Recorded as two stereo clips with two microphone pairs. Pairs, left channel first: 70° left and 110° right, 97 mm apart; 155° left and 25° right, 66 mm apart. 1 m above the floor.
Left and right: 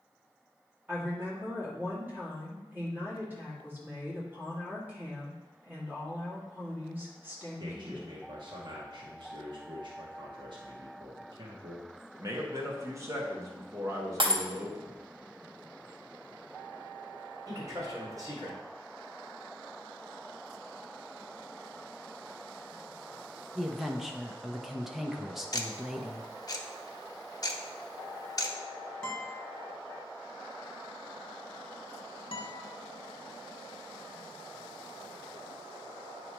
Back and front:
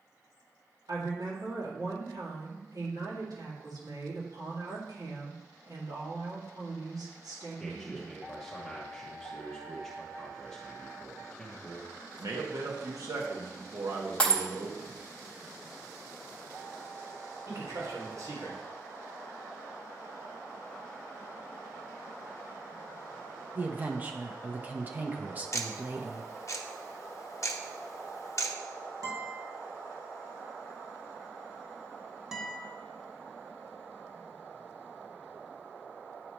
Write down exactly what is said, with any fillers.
I remember at one time a night attack was made upon our camp and all our ponies stayed. Changes made by some actions, those which by contrast may be called mechanical, may have been a few seconds before I was able to open. You can trust him with the secret. The Adventure of the Cantankerous Old Lady.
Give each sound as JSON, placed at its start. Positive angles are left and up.
{"t": 0.9, "sound": "a woman speaking", "azimuth_deg": -40, "distance_m": 2.0}
{"t": 7.6, "sound": "a man speaking", "azimuth_deg": -125, "distance_m": 1.1}
{"t": 12.1, "sound": "a man speaking", "azimuth_deg": -50, "distance_m": 1.3}
{"t": 14.2, "sound": "breaking glass", "azimuth_deg": -135, "distance_m": 1.1}
{"t": 17.5, "sound": "a man speaking", "azimuth_deg": -55, "distance_m": 3.5}
{"t": 23.6, "sound": "a woman speaking", "azimuth_deg": -25, "distance_m": 0.7}
{"t": 25.5, "sound": "ticking", "azimuth_deg": 120, "distance_m": 0.6}
{"t": 29.0, "sound": "a guitar", "azimuth_deg": -10, "distance_m": 1.6}
{"t": 32.3, "sound": "a guitar", "azimuth_deg": 60, "distance_m": 0.9}